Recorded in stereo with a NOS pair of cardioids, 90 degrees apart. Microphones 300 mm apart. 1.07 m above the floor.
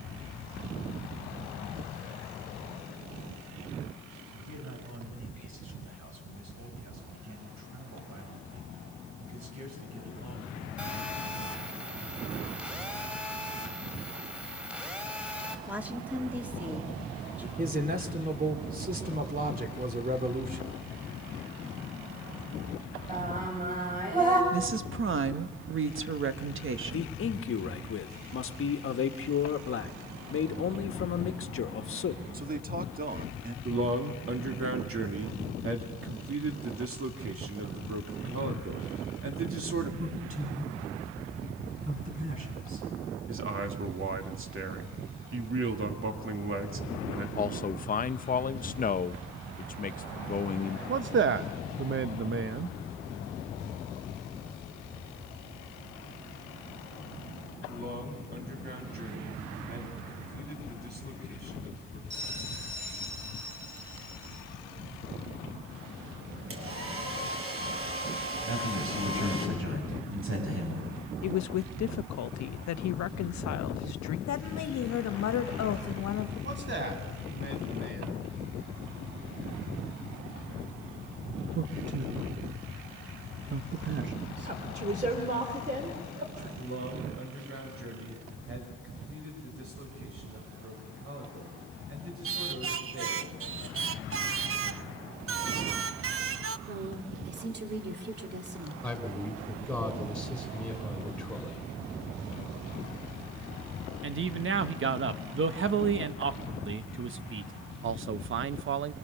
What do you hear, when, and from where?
4.3 s a man speaking: 70° right, 7 m
10.8 s a phone buzzing: 5° right, 4 m
15.7 s a woman speaking: 5° right, 2.5 m
17.6 s a man speaking: 30° right, 3 m
23.1 s singing: 25° right, 7.5 m
24.5 s a woman speaking: 45° right, 1.6 m
26.9 s a man speaking: 45° left, 1.6 m
32.3 s a man speaking: 30° right, 1.6 m
33.6 s a man speaking: 50° right, 2.5 m
40.0 s a man speaking: 45° right, 9.5 m
43.3 s a man speaking: 45° right, 2.5 m
47.4 s a man speaking: 30° left, 0.8 m
50.9 s a man speaking: 40° right, 0.8 m
57.7 s a man speaking: 35° right, 6.5 m
62.1 s a bell: 35° right, 10 m
66.5 s a hair dryer: 45° right, 6 m
68.5 s a man speaking: 45° right, 8 m
71.2 s a woman speaking: 65° left, 1.0 m
74.3 s a woman speaking: 65° left, 1.6 m
76.4 s a man speaking: 40° right, 7 m
81.5 s a man speaking: 40° right, 1.3 m
84.5 s a woman speaking: 25° right, 3 m
86.6 s a man speaking: 45° right, 6 m
92.2 s singing: 45° right, 0.9 m
96.7 s a woman speaking: 35° right, 3 m
98.8 s a man speaking: 5° left, 4 m
104.0 s a man speaking: 45° right, 1.3 m
107.8 s a man speaking: 45° right, 0.6 m